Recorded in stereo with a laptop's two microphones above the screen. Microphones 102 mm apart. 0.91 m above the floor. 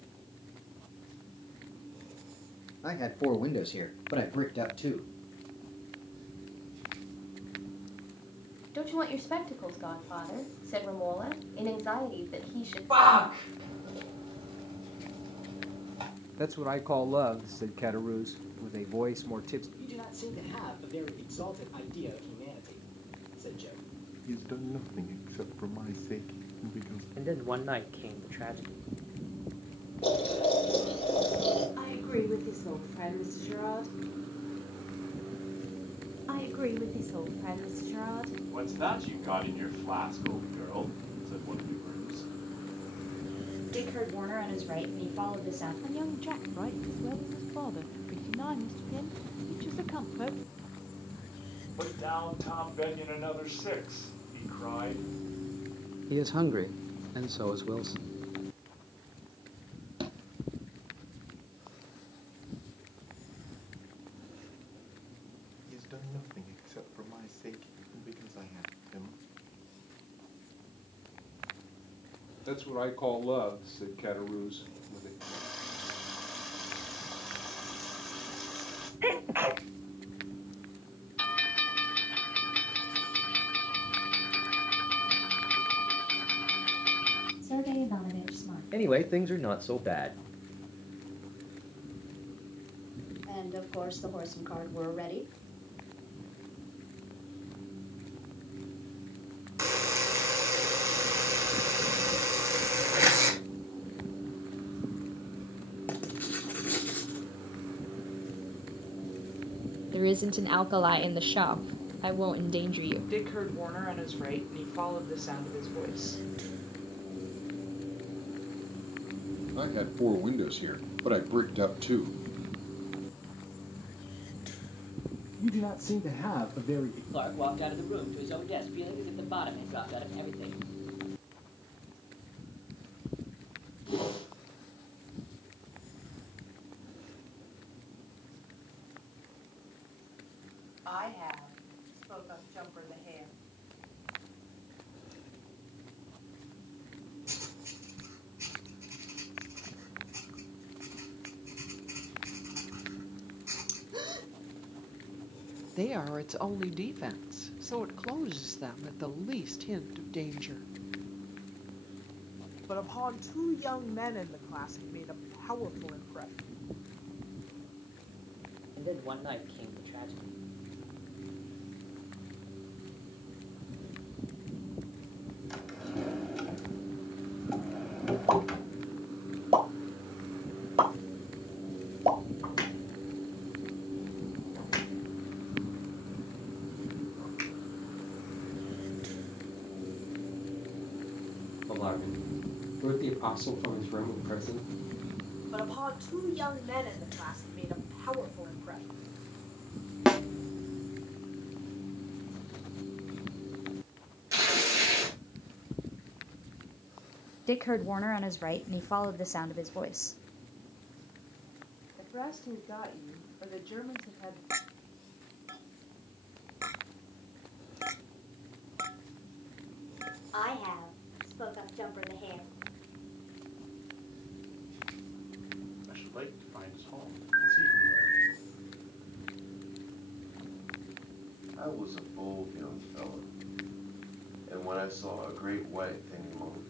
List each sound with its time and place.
2.8 s a man speaking: 30° left (ahead or behind), 1.2 m; by 5.1 s 60° left (ahead or behind), 2.0 m
8.7 s a woman speaking: 20° left (ahead or behind), 1.9 m
12.9 s a shout: 50° right (ahead or behind), 4 m
16.4 s a man speaking: 30° right (ahead or behind), 0.6 m
19.8 s a man speaking: 65° left (ahead or behind), 3 m
24.3 s a man speaking: 20° left (ahead or behind), 0.6 m
27.2 s a man speaking: 20° right (ahead or behind), 1.1 m
30.0 s boiling: 75° left (ahead or behind), 4 m
31.8 s a woman speaking: 30° left (ahead or behind), 3 m
36.3 s a woman speaking: 25° right (ahead or behind), 1.5 m
38.5 s a man speaking: 40° right (ahead or behind), 5.5 m
43.7 s a woman speaking: 20° right (ahead or behind), 4.5 m
45.8 s a woman speaking: 10° left (ahead or behind), 0.6 m
51.8 s a man speaking: 40° left (ahead or behind), 3.5 m
56.1 s a man speaking: 45° right (ahead or behind), 0.5 m
60.0 s a thud: 55° right (ahead or behind), 1.5 m
65.7 s a man speaking: 5° right (ahead or behind), 3.5 m
72.5 s a man speaking: 55° left (ahead or behind), 1.8 m
75.2 s a running tap: 5° left (ahead or behind), 1.2 m
79.0 s a sneeze: 25° right (ahead or behind), 0.6 m
81.2 s a bell: 15° left (ahead or behind), 0.6 m
87.4 s a woman speaking: 85° left, 4.5 m
88.7 s a man speaking: 15° left (ahead or behind), 0.6 m
93.3 s a woman speaking: 30° left (ahead or behind), 1.9 m
99.6 s a buzzer: 30° right (ahead or behind), 1.8 m
105.9 s writing: 15° left (ahead or behind), 1.6 m
109.9 s a woman speaking: 55° right (ahead or behind), 0.6 m
113.1 s a woman speaking: 5° left (ahead or behind), 3.5 m
119.5 s a man speaking: 70° right (ahead or behind), 1.2 m
125.4 s a man speaking: 25° left (ahead or behind), 1.4 m
127.1 s a man speaking: 70° left (ahead or behind), 1.9 m
133.9 s a whoosh: 60° left (ahead or behind), 2 m
140.8 s a woman speaking: 25° right (ahead or behind), 6.5 m
147.3 s writing: 25° right (ahead or behind), 1.8 m
153.9 s a gasp: 50° right (ahead or behind), 0.8 m
155.8 s a woman speaking: 10° right (ahead or behind), 0.6 m
162.7 s a woman speaking: 30° left (ahead or behind), 0.6 m
168.8 s a man speaking: 55° right (ahead or behind), 1.6 m
175.5 s a drawer: 5° left (ahead or behind), 1.3 m
178.3 s a pop: 60° right (ahead or behind), 3.5 m
182.4 s a crack: 45° left (ahead or behind), 2.5 m
187.4 s a finger snap: 25° right (ahead or behind), 2.5 m
191.7 s a man speaking: 60° left (ahead or behind), 2.5 m
195.5 s a woman speaking: 10° right (ahead or behind), 4.5 m
200.1 s a snare drum: 5° right (ahead or behind), 0.8 m
204.3 s tearing paper: 30° right (ahead or behind), 4 m
207.5 s a woman speaking: 30° left (ahead or behind), 0.9 m
212.0 s a woman speaking: 45° left (ahead or behind), 1.7 m
214.5 s a clink: 30° right (ahead or behind), 0.6 m
220.3 s a woman speaking: 70° left (ahead or behind), 3 m
225.9 s a man speaking: 25° right (ahead or behind), 4.5 m
227.3 s an alarm: 25° left (ahead or behind), 1.6 m
231.6 s a man speaking: 25° right (ahead or behind), 5.5 m